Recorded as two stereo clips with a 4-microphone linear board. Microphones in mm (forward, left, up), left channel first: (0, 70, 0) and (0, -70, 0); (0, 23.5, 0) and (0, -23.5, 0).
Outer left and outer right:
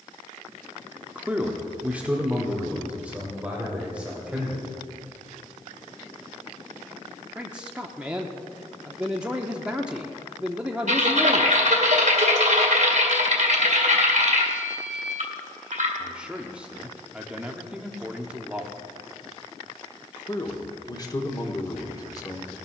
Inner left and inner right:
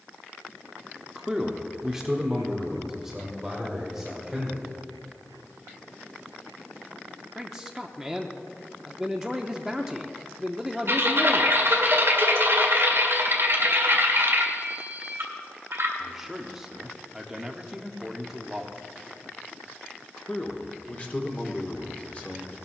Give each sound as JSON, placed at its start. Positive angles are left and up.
{"t": 1.1, "sound": "a man speaking", "side_deg": -10, "distance_m": 1.0}
{"t": 7.3, "sound": "a man speaking", "side_deg": -10, "distance_m": 0.7}
{"t": 10.9, "sound": "typing on a keyboard", "side_deg": -60, "distance_m": 2.0}
{"t": 16.0, "sound": "a man speaking", "side_deg": -5, "distance_m": 1.1}
{"t": 20.2, "sound": "a man speaking", "side_deg": 30, "distance_m": 1.2}